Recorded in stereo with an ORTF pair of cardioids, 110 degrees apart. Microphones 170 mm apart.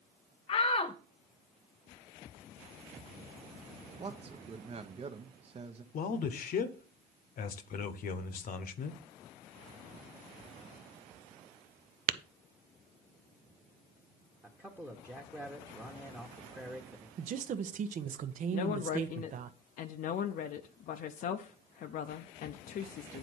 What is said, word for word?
What's a good man get him, says... Wild as shit? Asked Pinocchio in astonishment. A couple of jackrabbits run in off the prairie. The gist of his teaching is contained no in the statement that... And no one read it but herself, her brother, and two sisters.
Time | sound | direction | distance
0.5 | a shout | 35° left | 0.5 m
4.0 | a man speaking | 35° right | 0.9 m
5.9 | a man speaking | 55° left | 1.1 m
12.1 | tapping | 55° right | 0.5 m
14.4 | a man speaking | 10° right | 1.2 m
17.2 | a woman speaking | 50° right | 0.8 m
18.5 | a woman speaking | 55° left | 0.7 m